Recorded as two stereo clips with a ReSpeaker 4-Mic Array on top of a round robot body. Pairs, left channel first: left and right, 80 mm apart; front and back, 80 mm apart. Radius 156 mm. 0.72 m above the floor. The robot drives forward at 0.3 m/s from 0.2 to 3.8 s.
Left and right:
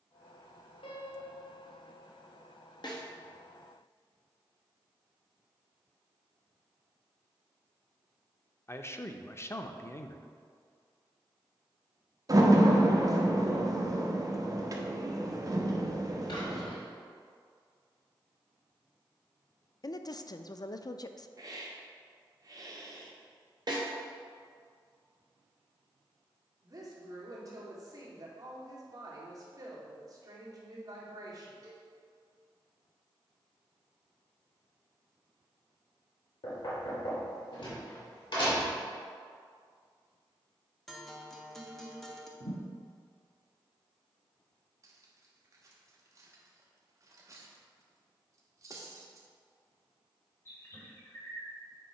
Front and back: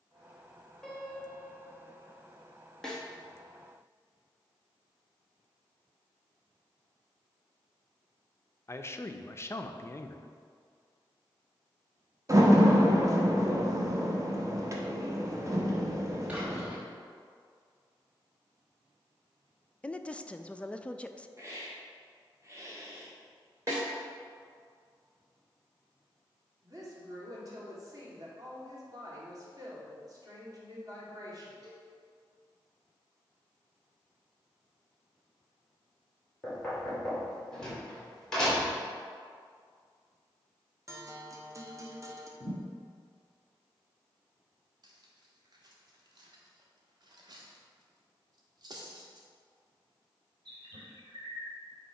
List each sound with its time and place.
0.8 s a piano: 80° left, 0.9 m; by 2.1 s 105° left, 0.9 m
2.8 s a snare drum: 80° left, 1.6 m; by 3.0 s 85° left, 1.6 m
8.7 s a man speaking: 45° left, 0.7 m
12.3 s a door slam: 135° right, 1.1 m
16.3 s whispering: 110° left, 2.5 m
19.8 s a woman speaking: 70° left, 0.5 m
21.4 s a hiss: 130° right, 1.6 m
23.7 s a snare drum: 125° right, 2.5 m
26.6 s a woman speaking: 135° right, 2 m
31.6 s a cowbell: 140° right, 1.8 m
36.4 s knocking: 80° left, 2.5 m
40.9 s a guitar: 175° left, 1.3 m
42.4 s a thud: 95° left, 2 m
44.8 s cutlery clinking: 145° right, 1.0 m
50.5 s a bird: 150° left, 1.9 m